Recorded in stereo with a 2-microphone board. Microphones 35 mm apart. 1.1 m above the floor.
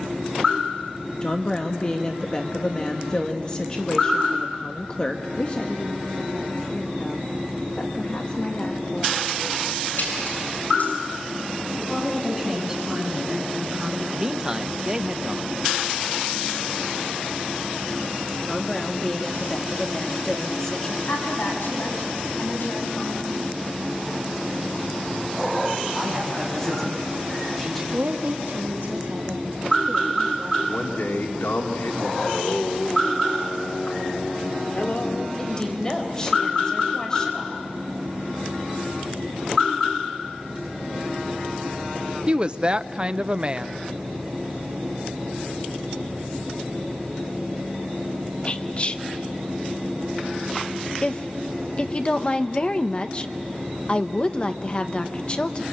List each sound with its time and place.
1.2 s a woman speaking: 25° left (ahead or behind), 1.2 m
5.4 s a woman speaking: 45° left (ahead or behind), 1.9 m
10.0 s a splash: 55° left (ahead or behind), 8.5 m
11.8 s a woman speaking: 10° right (ahead or behind), 9.5 m
14.0 s a man speaking: 15° right (ahead or behind), 0.9 m
18.4 s a woman speaking: 15° left (ahead or behind), 2.5 m
21.1 s a woman speaking: 75° left (ahead or behind), 8.5 m
25.9 s a man speaking: 5° left (ahead or behind), 6 m
27.9 s a woman speaking: 60° right (ahead or behind), 1.8 m
30.6 s a man speaking: 85° left, 2.5 m
32.2 s singing: 50° left (ahead or behind), 1.8 m
35.4 s a woman speaking: 20° left (ahead or behind), 4.5 m
42.3 s a woman speaking: 30° right (ahead or behind), 0.6 m
48.5 s whispering: 40° left (ahead or behind), 1.1 m
51.0 s a woman speaking: 30° left (ahead or behind), 1.1 m